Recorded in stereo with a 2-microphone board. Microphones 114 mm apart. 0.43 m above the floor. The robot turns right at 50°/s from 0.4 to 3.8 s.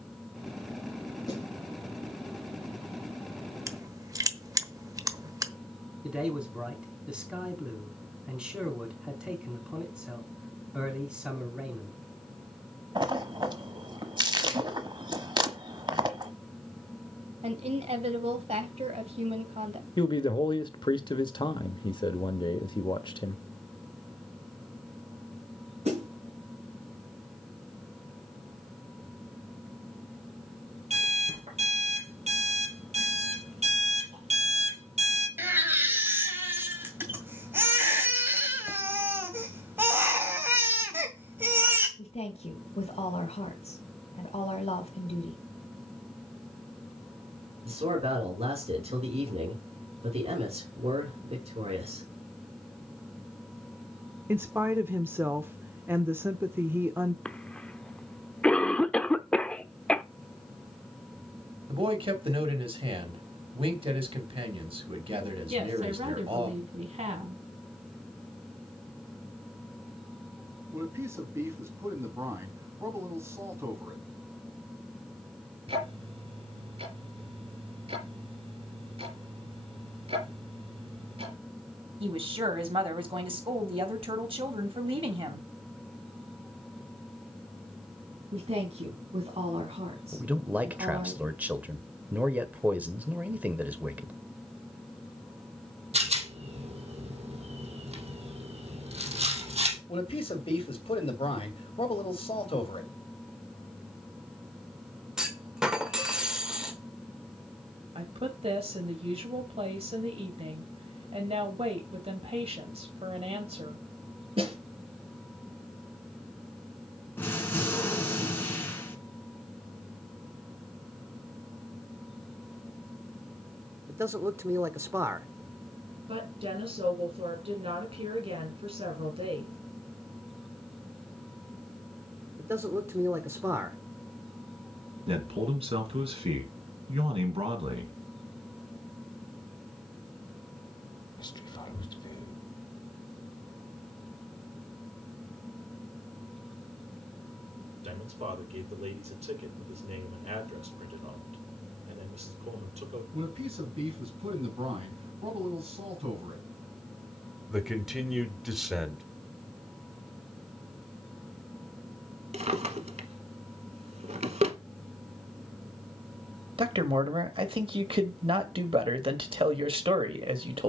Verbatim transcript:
The day was bright, the sky blue, and Sherwood had taken upon itself early summer raiment. An inevitable factor of human conduct. He will be the holiest priest of his time, he said one day as he watched him. We thank you with all our hearts and all our love and duty. The sore battle lasted till the evening, but the Emmets were victorious. In spite of himself and the sympathy he un... The boy kept the note in his hand, winked at his companions who had gathered as yes, near as their awe. Yes, I rather believe we have. When a piece of beef is put in the brine, rub a little salt over it. He was sure his mother was going to scold the other turtle children for leaving him. We thank you with all our hearts. We don't like traps, Lord Children, nor yet poisons, nor anything that is wicked. When a piece of beef is put in the brine, rub a little salt over it. I put this in the usual place in the evening, and now wait with impatience for an answer. It doesn't look to me like a spar. But Dennis Oglethorpe did not appear again for several days. It doesn't look to me like a spar. Ned pulled himself to his feet, yawning broadly. Mister thought it was to be. Diamond's father gave the ladies a ticket with his name and address printed on it, and then Missus Coleman took out... When a piece of beef is put in the brine, rub a little salt over it. The continued descent. Doctor Mortimer, I think you could not do better than to tell your story as you told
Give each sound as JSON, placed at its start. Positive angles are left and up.
{"t": 1.3, "sound": "a snare drum", "side_deg": 35, "distance_m": 4.0}
{"t": 3.7, "sound": "crushing", "side_deg": -25, "distance_m": 0.9}
{"t": 6.0, "sound": "a man speaking", "side_deg": -5, "distance_m": 3.5}
{"t": 12.9, "sound": "a splash", "side_deg": -45, "distance_m": 1.1}
{"t": 17.4, "sound": "a woman speaking", "side_deg": -65, "distance_m": 2.0}
{"t": 20.0, "sound": "a man speaking", "side_deg": 45, "distance_m": 1.2}
{"t": 25.9, "sound": "a snare drum", "side_deg": -75, "distance_m": 5.5}
{"t": 30.9, "sound": "an alarm clock", "side_deg": -80, "distance_m": 4.5}
{"t": 35.4, "sound": "a baby crying", "side_deg": -20, "distance_m": 2.0}
{"t": 42.0, "sound": "a woman speaking", "side_deg": 70, "distance_m": 2.0}
{"t": 47.6, "sound": "a man speaking", "side_deg": -70, "distance_m": 5.0}
{"t": 54.3, "sound": "a woman speaking", "side_deg": -20, "distance_m": 0.9}
{"t": 57.2, "sound": "a cough", "side_deg": 10, "distance_m": 0.7}
{"t": 61.7, "sound": "a man speaking", "side_deg": -55, "distance_m": 2.5}
{"t": 65.5, "sound": "a woman speaking", "side_deg": -75, "distance_m": 3.5}
{"t": 70.7, "sound": "a man speaking", "side_deg": -25, "distance_m": 3.0}
{"t": 75.7, "sound": "ticking", "side_deg": -55, "distance_m": 5.0}
{"t": 82.0, "sound": "a woman speaking", "side_deg": -55, "distance_m": 2.0}
{"t": 88.3, "sound": "a woman speaking", "side_deg": -70, "distance_m": 4.0}
{"t": 90.1, "sound": "a man speaking", "side_deg": -15, "distance_m": 1.5}
{"t": 95.9, "sound": "a rattle", "side_deg": -70, "distance_m": 2.5}
{"t": 99.9, "sound": "a man speaking", "side_deg": 60, "distance_m": 2.5}
{"t": 105.2, "sound": "a clunk", "side_deg": -5, "distance_m": 1.7}
{"t": 108.0, "sound": "a woman speaking", "side_deg": -60, "distance_m": 3.0}
{"t": 114.4, "sound": "a snare drum", "side_deg": -60, "distance_m": 4.5}
{"t": 117.2, "sound": "an explosion", "side_deg": 20, "distance_m": 2.5}
{"t": 123.9, "sound": "a man speaking", "side_deg": -20, "distance_m": 0.9}
{"t": 126.1, "sound": "a woman speaking", "side_deg": -55, "distance_m": 5.0}
{"t": 132.4, "sound": "a man speaking", "side_deg": -20, "distance_m": 1.2}
{"t": 135.1, "sound": "a man speaking", "side_deg": -55, "distance_m": 3.5}
{"t": 141.2, "sound": "whispering", "side_deg": 40, "distance_m": 1.2}
{"t": 147.8, "sound": "a man speaking", "side_deg": -75, "distance_m": 5.5}
{"t": 153.1, "sound": "a man speaking", "side_deg": -60, "distance_m": 4.5}
{"t": 157.5, "sound": "a man speaking", "side_deg": -5, "distance_m": 1.5}
{"t": 162.3, "sound": "a drawer", "side_deg": -75, "distance_m": 1.0}
{"t": 166.6, "sound": "a man speaking", "side_deg": -55, "distance_m": 1.6}